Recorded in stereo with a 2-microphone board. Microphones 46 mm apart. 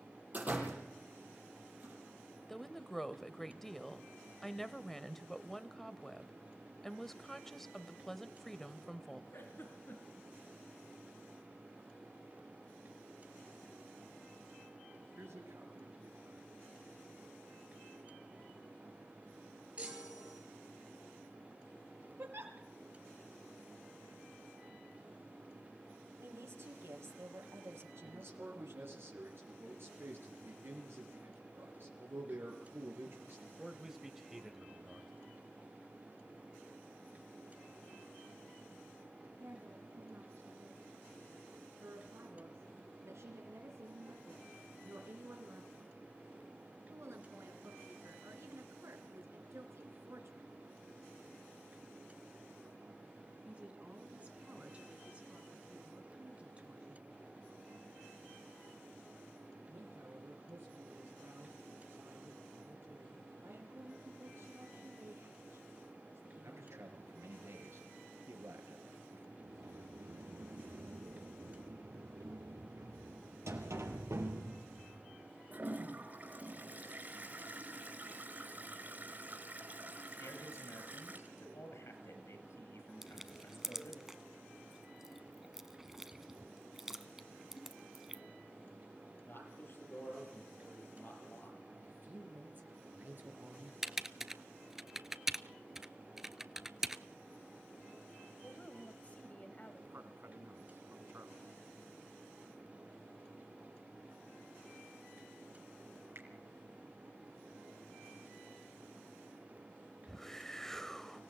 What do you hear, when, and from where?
0.3 s a door slam: 40° right (ahead or behind), 6.5 m
2.5 s a woman speaking: 5° left (ahead or behind), 0.9 m
9.3 s a giggle: 55° left (ahead or behind), 5 m
15.2 s a man speaking: 65° right (ahead or behind), 5.5 m
19.8 s a chime: 30° right (ahead or behind), 3.5 m
22.2 s a giggle: 60° right (ahead or behind), 3.5 m
26.2 s a woman speaking: 70° right (ahead or behind), 5.5 m
28.0 s a man speaking: 55° right (ahead or behind), 4.5 m
33.6 s a man speaking: 10° right (ahead or behind), 1.2 m
39.4 s a woman speaking: 55° right (ahead or behind), 3 m
41.8 s a woman speaking: 70° right (ahead or behind), 3 m
46.9 s a woman speaking: 70° right (ahead or behind), 3.5 m
53.5 s a woman speaking: 30° right (ahead or behind), 3 m
59.7 s a man speaking: 50° right (ahead or behind), 5 m
63.4 s a man speaking: 65° right (ahead or behind), 4 m
66.4 s a man speaking: 75° right (ahead or behind), 6 m
69.4 s a sliding door: 80° right, 3.5 m
75.5 s a toilet flushing: 40° right (ahead or behind), 4 m
80.2 s a man speaking: 75° left (ahead or behind), 6 m
83.0 s crushing: 10° right (ahead or behind), 0.8 m
89.3 s a man speaking: 45° left (ahead or behind), 8 m
91.8 s a man speaking: 45° right (ahead or behind), 4 m
93.8 s typing on a keyboard: 10° right (ahead or behind), 0.7 m
98.4 s a woman speaking: 35° left (ahead or behind), 1.7 m
99.9 s a man speaking: 60° right (ahead or behind), 2 m
106.2 s a finger snap: 65° right (ahead or behind), 4 m
110.1 s a whoosh: 10° left (ahead or behind), 0.9 m